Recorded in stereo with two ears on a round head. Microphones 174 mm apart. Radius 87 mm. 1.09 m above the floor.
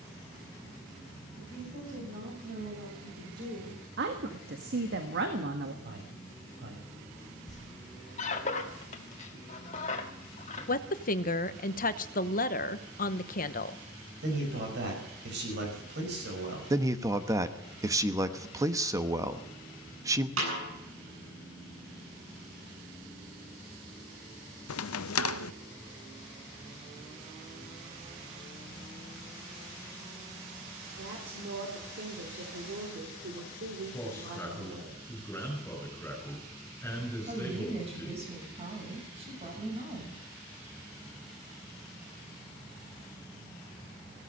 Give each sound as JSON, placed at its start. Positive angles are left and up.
{"t": 1.4, "sound": "a woman speaking", "side_deg": -50, "distance_m": 9.0}
{"t": 4.0, "sound": "a woman speaking", "side_deg": -55, "distance_m": 1.7}
{"t": 5.8, "sound": "a man speaking", "side_deg": -60, "distance_m": 7.0}
{"t": 7.5, "sound": "a squeak", "side_deg": 40, "distance_m": 1.6}
{"t": 10.7, "sound": "a woman speaking", "side_deg": 45, "distance_m": 0.9}
{"t": 14.2, "sound": "a man speaking", "side_deg": -55, "distance_m": 5.5}
{"t": 16.7, "sound": "a man speaking", "side_deg": -15, "distance_m": 1.1}
{"t": 20.4, "sound": "a snare drum", "side_deg": -85, "distance_m": 9.5}
{"t": 24.7, "sound": "a crack", "side_deg": 80, "distance_m": 0.5}
{"t": 31.0, "sound": "a woman speaking", "side_deg": -60, "distance_m": 3.5}
{"t": 33.9, "sound": "a man speaking", "side_deg": 10, "distance_m": 7.0}
{"t": 37.3, "sound": "a woman speaking", "side_deg": -30, "distance_m": 8.0}